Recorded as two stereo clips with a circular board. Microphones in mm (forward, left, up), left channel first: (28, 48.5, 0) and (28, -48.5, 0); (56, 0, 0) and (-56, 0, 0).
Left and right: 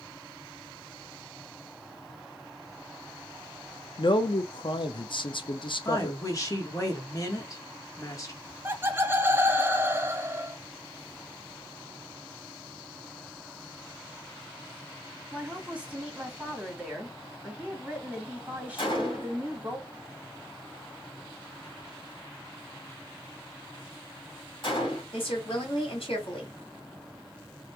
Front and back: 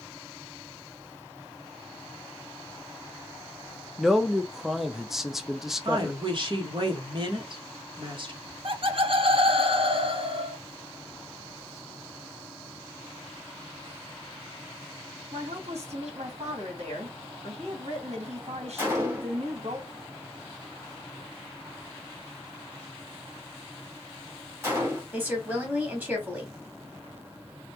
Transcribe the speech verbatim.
No new crime had since been discovered. I wish he'd wait a minute, Master. My hope was to meet my father there, but he had written that he thought he should go with the new bolt. They serve willingly and cheerfully.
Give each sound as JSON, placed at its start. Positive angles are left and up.
{"t": 4.0, "sound": "a man speaking", "azimuth_deg": 95, "distance_m": 0.5}
{"t": 5.8, "sound": "a woman speaking", "azimuth_deg": 140, "distance_m": 1.2}
{"t": 8.4, "sound": "laughter", "azimuth_deg": -155, "distance_m": 0.7}
{"t": 15.3, "sound": "a woman speaking", "azimuth_deg": -170, "distance_m": 1.8}
{"t": 18.8, "sound": "a gunshot", "azimuth_deg": 115, "distance_m": 1.9}
{"t": 25.1, "sound": "a woman speaking", "azimuth_deg": 105, "distance_m": 1.7}